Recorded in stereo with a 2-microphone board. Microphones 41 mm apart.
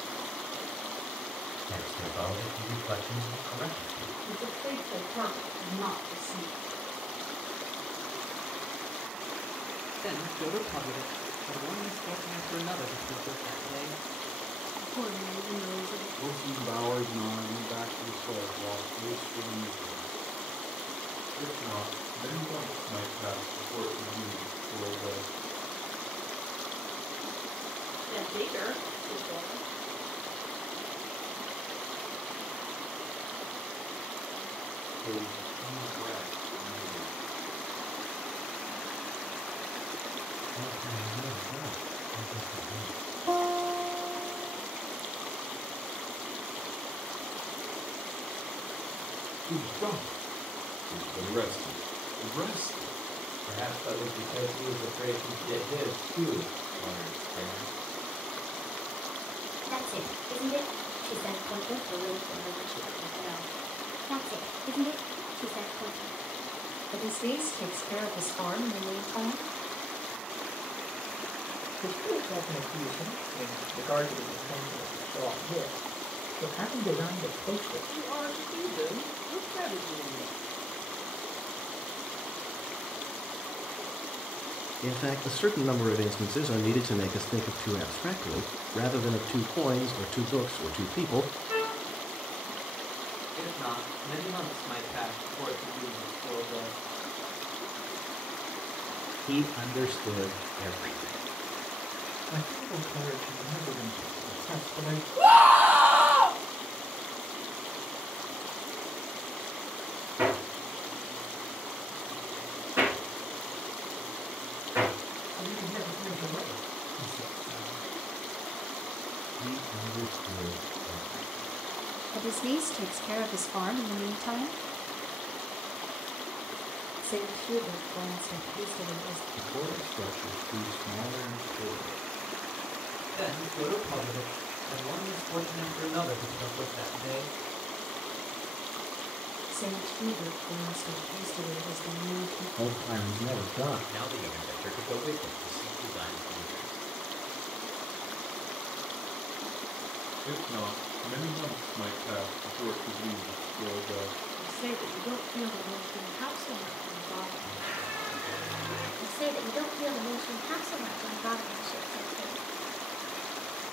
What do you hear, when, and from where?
1.7 s a man speaking: 10° right (ahead or behind), 2.5 m
4.3 s a woman speaking: 55° right (ahead or behind), 2 m
10.0 s a man speaking: 10° left (ahead or behind), 0.8 m
14.8 s a woman speaking: 20° left (ahead or behind), 0.7 m
16.2 s a man speaking: 25° right (ahead or behind), 1.9 m
21.4 s a man speaking: 70° right (ahead or behind), 2.5 m
28.1 s a woman speaking: 60° right (ahead or behind), 4.5 m
35.0 s a man speaking: 65° right (ahead or behind), 4.5 m
40.5 s a man speaking: 50° right (ahead or behind), 5.5 m
43.3 s a guitar: 60° right (ahead or behind), 1.4 m
49.5 s a man speaking: 40° right (ahead or behind), 1.9 m
53.5 s a man speaking: 65° right (ahead or behind), 2.5 m
59.7 s a woman speaking: 35° right (ahead or behind), 3.5 m
61.7 s a woman speaking: 5° left (ahead or behind), 1.1 m
64.1 s a woman speaking: 20° right (ahead or behind), 0.7 m
66.9 s a woman speaking: 60° left (ahead or behind), 2 m
71.8 s a man speaking: 55° left (ahead or behind), 1.5 m
77.9 s a woman speaking: 15° left (ahead or behind), 1.3 m
84.8 s a man speaking: 25° left (ahead or behind), 0.7 m
91.5 s a trumpet: 75° right (ahead or behind), 3.5 m
93.4 s a man speaking: 15° left (ahead or behind), 2 m
99.3 s a man speaking: 25° right (ahead or behind), 1.0 m
102.3 s a man speaking: 40° left (ahead or behind), 2 m
105.2 s a scream: 45° right (ahead or behind), 3 m
110.2 s hammering: 75° right (ahead or behind), 3.5 m
115.4 s a man speaking: 70° right (ahead or behind), 4.5 m
119.4 s a man speaking: 70° right (ahead or behind), 3.5 m
122.2 s a woman speaking: 10° right (ahead or behind), 0.7 m
127.0 s a woman speaking: 45° left (ahead or behind), 1.1 m
129.4 s a man speaking: 30° right (ahead or behind), 1.2 m
133.2 s a man speaking: 80° right, 4 m
139.5 s a woman speaking: 5° left (ahead or behind), 2.0 m
142.6 s a man speaking: 25° right (ahead or behind), 1.5 m
143.9 s a man speaking: 35° right (ahead or behind), 1.5 m
150.2 s a man speaking: 30° right (ahead or behind), 1.6 m
154.4 s a woman speaking: 5° left (ahead or behind), 1.3 m
157.4 s a squeak: 70° right (ahead or behind), 3 m
159.0 s a woman speaking: centre (ahead or behind), 2 m